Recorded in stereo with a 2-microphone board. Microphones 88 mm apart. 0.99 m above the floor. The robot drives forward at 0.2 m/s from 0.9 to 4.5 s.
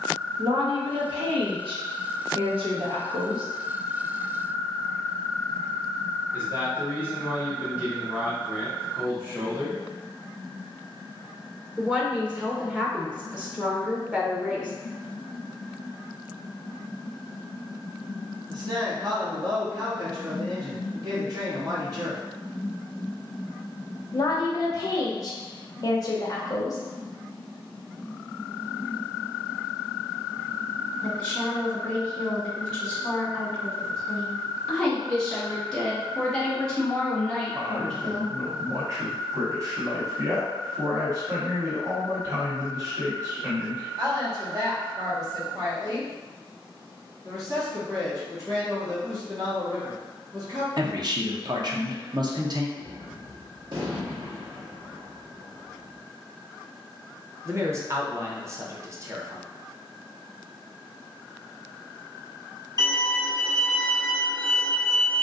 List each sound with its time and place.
0.4 s a woman speaking: 65° right (ahead or behind), 0.9 m; by 3.5 s 70° right (ahead or behind), 0.9 m
6.3 s a man speaking: 20° right (ahead or behind), 0.9 m
11.8 s a woman speaking: 10° right (ahead or behind), 0.6 m
18.5 s a man speaking: 45° right (ahead or behind), 1.3 m
24.1 s a woman speaking: 45° left (ahead or behind), 0.6 m
31.0 s a woman speaking: 10° left (ahead or behind), 1.6 m
34.7 s a woman speaking: 10° left (ahead or behind), 1.2 m
37.5 s a man speaking: 40° right (ahead or behind), 1.6 m
44.0 s a woman speaking: 45° right (ahead or behind), 1.8 m
47.2 s a man speaking: 50° right (ahead or behind), 2.0 m
50.8 s a man speaking: 50° right (ahead or behind), 0.7 m
52.8 s a gunshot: 70° right (ahead or behind), 1.0 m
57.5 s a man speaking: 30° right (ahead or behind), 0.6 m
62.8 s a violin: 50° right (ahead or behind), 1.5 m